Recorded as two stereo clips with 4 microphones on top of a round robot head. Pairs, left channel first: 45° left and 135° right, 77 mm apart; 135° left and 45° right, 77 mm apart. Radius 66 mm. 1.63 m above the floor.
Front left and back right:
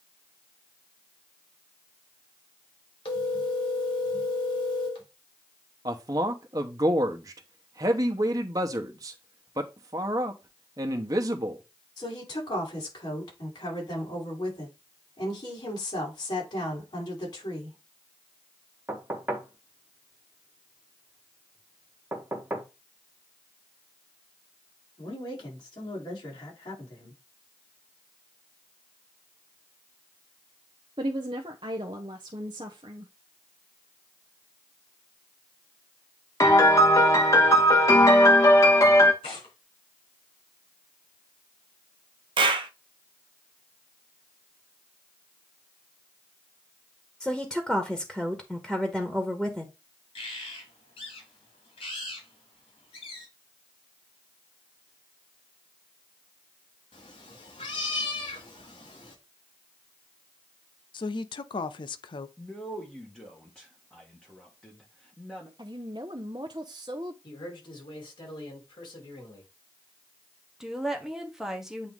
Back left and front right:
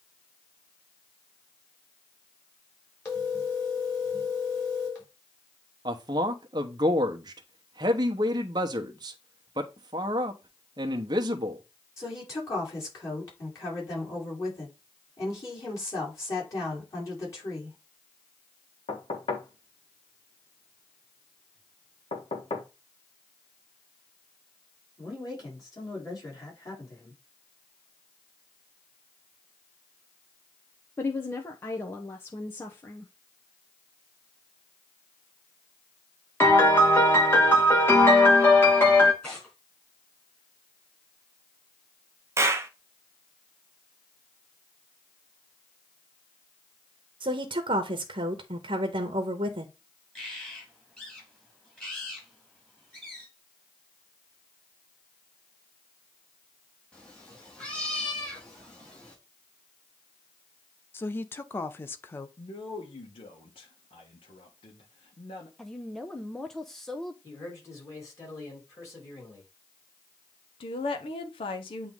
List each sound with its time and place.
3.0 s a phone ringing: 70° left, 3.5 m
5.8 s a man speaking: 85° right, 0.9 m
12.0 s a woman speaking: 80° left, 4.5 m
18.9 s knocking: 155° left, 1.4 m
25.0 s a man speaking: 85° left, 4 m
31.0 s a woman speaking: 165° right, 0.7 m
36.4 s a piano: 80° left, 0.8 m
39.2 s tearing paper: 55° left, 3 m
42.4 s a clap: 105° right, 0.6 m
47.2 s a woman speaking: 45° right, 1.0 m
50.1 s a bird: 55° left, 2.5 m
56.9 s a cat meowing: 55° left, 1.2 m
60.9 s a woman speaking: 70° left, 0.7 m
62.4 s a man speaking: 125° left, 1.4 m
65.6 s a woman speaking: 140° right, 0.6 m
67.2 s a man speaking: 75° left, 3.5 m
70.6 s a woman speaking: 140° left, 1.3 m